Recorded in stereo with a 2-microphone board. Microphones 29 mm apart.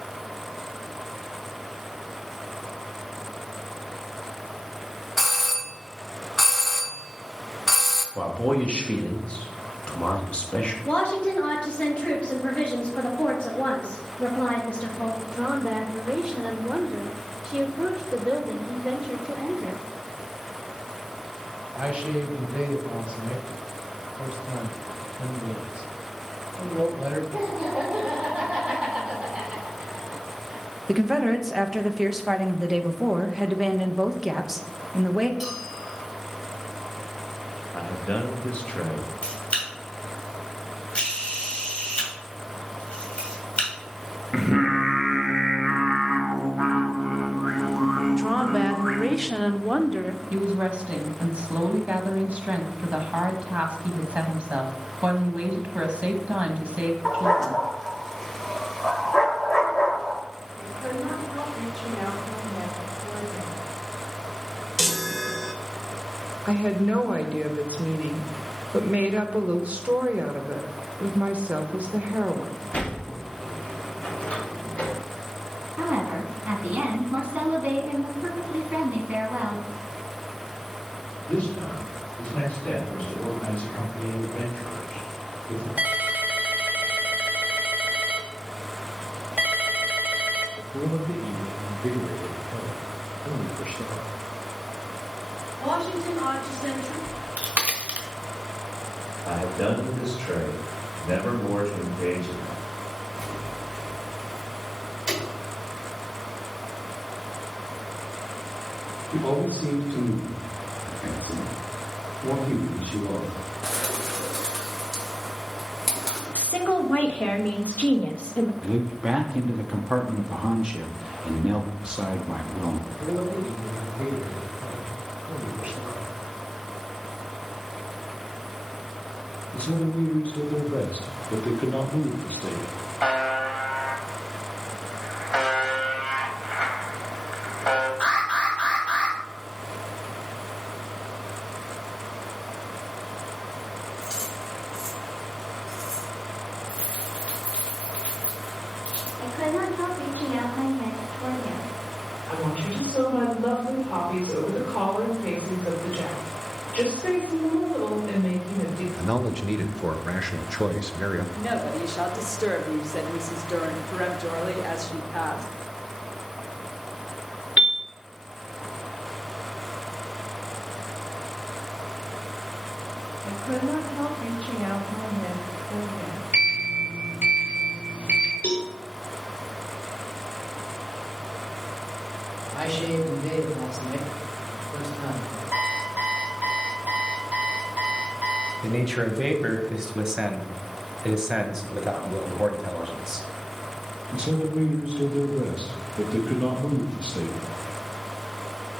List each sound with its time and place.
5.2 s a doorbell: centre (ahead or behind), 0.5 m
8.2 s a man speaking: 45° left (ahead or behind), 1.1 m
10.8 s a woman speaking: 50° left (ahead or behind), 1.8 m
15.3 s a woman speaking: 30° right (ahead or behind), 0.6 m
21.8 s a man speaking: 45° right (ahead or behind), 1.0 m
27.3 s laughter: 40° right (ahead or behind), 3 m
30.9 s a woman speaking: 10° right (ahead or behind), 0.7 m
35.4 s a bell: 10° right (ahead or behind), 3 m
37.7 s a man speaking: 50° left (ahead or behind), 0.9 m
39.2 s a camera shutter: 60° left (ahead or behind), 2.5 m
44.3 s singing: 5° right (ahead or behind), 0.7 m
48.1 s a woman speaking: 10° right (ahead or behind), 0.5 m
50.3 s a woman speaking: 55° right (ahead or behind), 0.9 m
57.0 s a dog barking: 15° left (ahead or behind), 0.9 m
60.6 s a woman speaking: 35° right (ahead or behind), 3.5 m
64.8 s a chime: 5° right (ahead or behind), 0.6 m
66.5 s a woman speaking: 60° right (ahead or behind), 0.8 m
72.7 s a sliding door: 70° left (ahead or behind), 2.5 m
75.8 s a woman speaking: 75° right (ahead or behind), 1.6 m
81.3 s a man speaking: 70° left (ahead or behind), 3.5 m
85.8 s a ringtone: 65° right (ahead or behind), 0.8 m
90.6 s a man speaking: 50° right (ahead or behind), 0.6 m
95.6 s a woman speaking: 40° left (ahead or behind), 2.5 m
97.0 s a crack: 70° right (ahead or behind), 1.0 m
99.2 s a man speaking: 25° right (ahead or behind), 3.5 m
103.2 s keys jangling: 20° right (ahead or behind), 2.5 m
109.1 s a man speaking: 85° left, 1.9 m
113.6 s a bird: 20° left (ahead or behind), 1.5 m
116.3 s a woman speaking: 70° left (ahead or behind), 0.9 m
118.6 s a man speaking: 30° right (ahead or behind), 0.6 m
122.8 s a man speaking: 65° right (ahead or behind), 1.3 m
129.5 s a man speaking: 55° left (ahead or behind), 0.8 m
133.0 s a buzzer: 35° left (ahead or behind), 0.9 m
138.0 s an alarm: 50° left (ahead or behind), 4 m
144.0 s keys jangling: 25° left (ahead or behind), 1.9 m
146.7 s keys jangling: 60° right (ahead or behind), 2 m
149.2 s a woman speaking: 70° left (ahead or behind), 3 m
152.3 s a woman speaking: 80° left, 3.5 m
158.9 s a man speaking: 25° right (ahead or behind), 0.6 m
161.3 s a woman speaking: 10° left (ahead or behind), 0.7 m
167.6 s a piano: 40° right (ahead or behind), 0.6 m
173.2 s a woman speaking: 55° right (ahead or behind), 0.9 m
176.3 s a sliding door: 70° right (ahead or behind), 1.6 m
178.4 s a cowbell: 65° left (ahead or behind), 1.2 m
182.5 s a man speaking: 10° right (ahead or behind), 1.5 m
185.5 s an alarm clock: 65° right (ahead or behind), 1.3 m
188.6 s a man speaking: 20° right (ahead or behind), 0.8 m
194.1 s a man speaking: 35° right (ahead or behind), 1.2 m